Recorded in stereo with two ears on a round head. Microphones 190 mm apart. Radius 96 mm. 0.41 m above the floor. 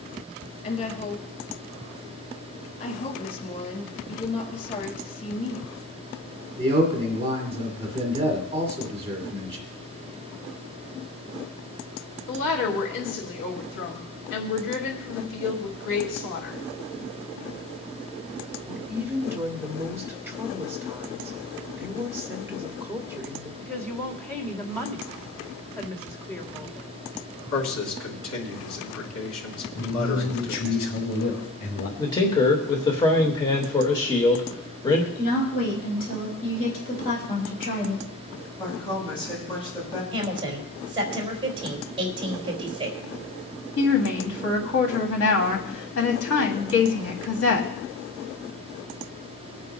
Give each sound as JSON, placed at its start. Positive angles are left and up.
{"t": 0.6, "sound": "a woman speaking", "side_deg": 40, "distance_m": 2.5}
{"t": 6.6, "sound": "a man speaking", "side_deg": -25, "distance_m": 1.5}
{"t": 12.3, "sound": "a woman speaking", "side_deg": 65, "distance_m": 1.9}
{"t": 18.7, "sound": "a woman speaking", "side_deg": -10, "distance_m": 1.2}
{"t": 23.6, "sound": "a woman speaking", "side_deg": 10, "distance_m": 1.6}
{"t": 27.5, "sound": "a man speaking", "side_deg": 75, "distance_m": 3.5}
{"t": 29.8, "sound": "a man speaking", "side_deg": 60, "distance_m": 2.5}
{"t": 32.0, "sound": "a man speaking", "side_deg": 20, "distance_m": 1.3}
{"t": 35.1, "sound": "a woman speaking", "side_deg": 45, "distance_m": 3.0}
{"t": 38.6, "sound": "a woman speaking", "side_deg": 25, "distance_m": 8.5}
{"t": 40.1, "sound": "a woman speaking", "side_deg": -25, "distance_m": 3.0}
{"t": 43.8, "sound": "a woman speaking", "side_deg": 70, "distance_m": 2.0}